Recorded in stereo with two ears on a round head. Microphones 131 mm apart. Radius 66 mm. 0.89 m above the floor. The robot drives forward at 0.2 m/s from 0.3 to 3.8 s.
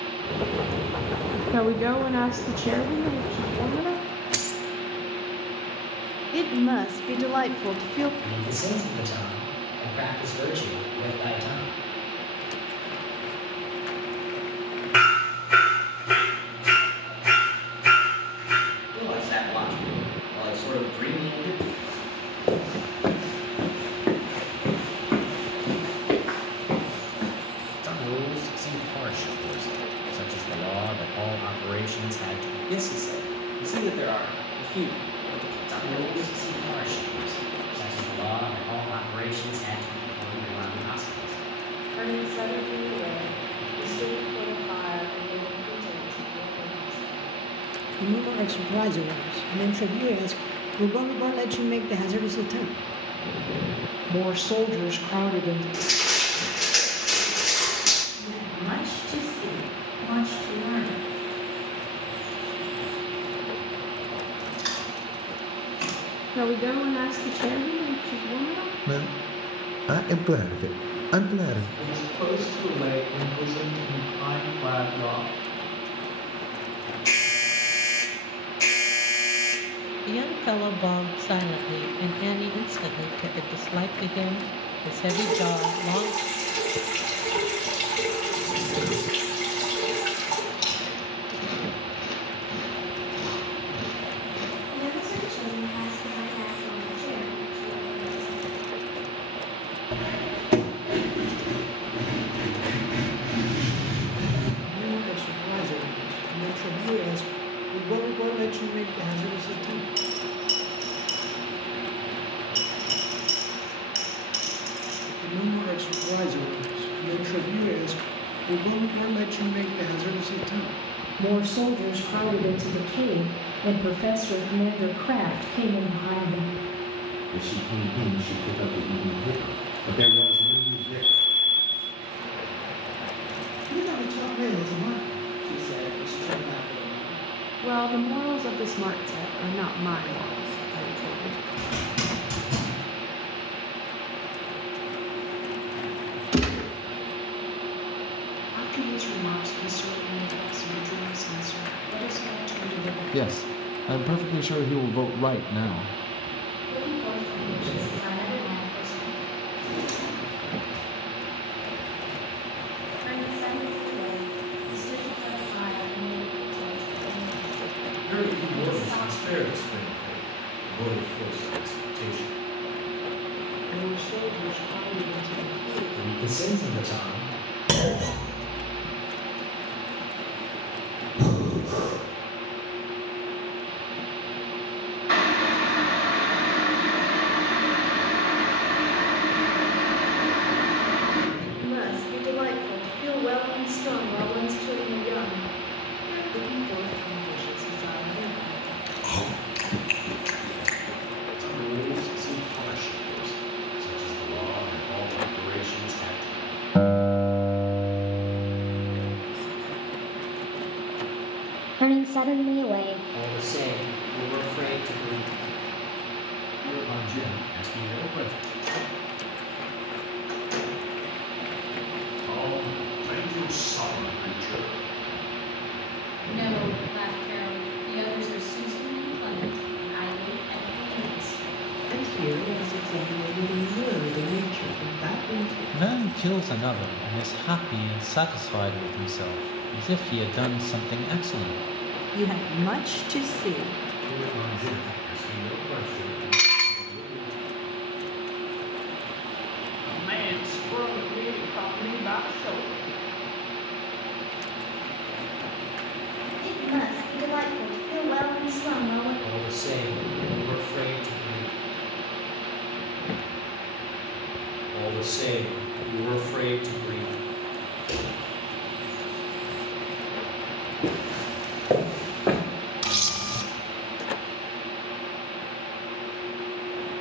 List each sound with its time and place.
1.5 s a woman speaking: 20° right (ahead or behind), 0.5 m; by 4.1 s 10° right (ahead or behind), 0.8 m
4.3 s a dropped coin: 70° right (ahead or behind), 0.6 m
6.3 s a woman speaking: centre (ahead or behind), 0.6 m
8.2 s a man speaking: 40° right (ahead or behind), 3 m
14.9 s hammering: 5° right (ahead or behind), 3 m
18.9 s a man speaking: 35° left (ahead or behind), 2.5 m
21.6 s footsteps: 20° left (ahead or behind), 1.4 m; by 27.3 s 25° right (ahead or behind), 5 m
27.8 s a man speaking: 15° right (ahead or behind), 1.0 m
32.7 s a man speaking: 35° right (ahead or behind), 1.6 m
35.7 s a man speaking: 15° right (ahead or behind), 5.5 m
42.0 s a woman speaking: 5° right (ahead or behind), 3 m
48.0 s a man speaking: 40° right (ahead or behind), 0.5 m
54.1 s a woman speaking: centre (ahead or behind), 1.2 m
55.7 s crushing: centre (ahead or behind), 0.9 m
58.2 s a woman speaking: 15° right (ahead or behind), 5.5 m
64.6 s chewing: 75° right (ahead or behind), 1.7 m
66.3 s a woman speaking: 15° right (ahead or behind), 0.8 m
68.9 s a man speaking: 30° right (ahead or behind), 0.5 m
71.8 s a woman speaking: 30° right (ahead or behind), 4.5 m
77.0 s an alarm: 20° left (ahead or behind), 0.8 m
80.1 s a woman speaking: 35° left (ahead or behind), 0.6 m
85.1 s dripping: 55° right (ahead or behind), 1.4 m
90.5 s chewing: 30° left (ahead or behind), 3 m
94.7 s a woman speaking: 55° right (ahead or behind), 3.5 m
99.9 s cutlery clinking: 70° right (ahead or behind), 1.2 m
104.6 s a man speaking: 50° right (ahead or behind), 1.0 m
110.0 s a dropped coin: 65° right (ahead or behind), 1.5 m
115.2 s a man speaking: 65° right (ahead or behind), 1.0 m
121.2 s a woman speaking: 70° right (ahead or behind), 1.1 m
127.3 s a man speaking: 50° right (ahead or behind), 1.7 m
130.0 s a fire alarm: 35° right (ahead or behind), 3 m
133.7 s a man speaking: 65° right (ahead or behind), 2.5 m
137.6 s a woman speaking: 15° right (ahead or behind), 0.6 m
141.6 s a zipper: 35° right (ahead or behind), 5 m
146.3 s a gunshot: 45° right (ahead or behind), 1.2 m
148.5 s a woman speaking: 40° left (ahead or behind), 2 m
153.1 s a man speaking: 30° left (ahead or behind), 0.5 m
156.7 s a woman speaking: 40° right (ahead or behind), 4 m
159.5 s a drawer: 80° right, 2.5 m
163.0 s a woman speaking: 50° right (ahead or behind), 4.5 m
168.1 s a man speaking: 25° right (ahead or behind), 5.5 m
173.7 s a woman speaking: 10° left (ahead or behind), 1.8 m
175.9 s a man speaking: 10° right (ahead or behind), 3 m
177.7 s a clunk: 50° right (ahead or behind), 1.1 m
181.2 s breathing: 45° right (ahead or behind), 1.3 m
185.1 s boiling: 70° right (ahead or behind), 1.9 m
191.4 s a woman speaking: 5° left (ahead or behind), 3.5 m
196.3 s a woman speaking: 55° right (ahead or behind), 2 m
198.9 s chewing: 40° left (ahead or behind), 1.6 m
201.4 s a man speaking: 30° right (ahead or behind), 3 m
206.8 s a guitar: 10° right (ahead or behind), 0.8 m
211.8 s a woman speaking: 30° right (ahead or behind), 0.5 m
213.1 s a man speaking: 15° right (ahead or behind), 1.2 m
216.6 s a man speaking: 35° left (ahead or behind), 1.5 m
218.4 s a microwave: 65° right (ahead or behind), 1.3 m
222.2 s a man speaking: 40° right (ahead or behind), 6 m
226.3 s a woman speaking: 55° right (ahead or behind), 4 m
231.9 s a woman speaking: centre (ahead or behind), 2 m
235.7 s a man speaking: 30° left (ahead or behind), 0.7 m
242.1 s a woman speaking: 5° right (ahead or behind), 0.7 m
244.1 s a man speaking: 50° right (ahead or behind), 2 m
246.3 s dishes clattering: 10° left (ahead or behind), 1.2 m
249.8 s a woman speaking: 10° left (ahead or behind), 1.9 m
256.4 s a woman speaking: 50° right (ahead or behind), 3.5 m
259.2 s a man speaking: 25° right (ahead or behind), 2.5 m
264.7 s a man speaking: 30° left (ahead or behind), 2.5 m
267.9 s a drawer: 20° right (ahead or behind), 5.5 m
270.8 s footsteps: 25° right (ahead or behind), 4 m; by 272.4 s 5° right (ahead or behind), 3 m
272.8 s a camera shutter: 35° right (ahead or behind), 0.8 m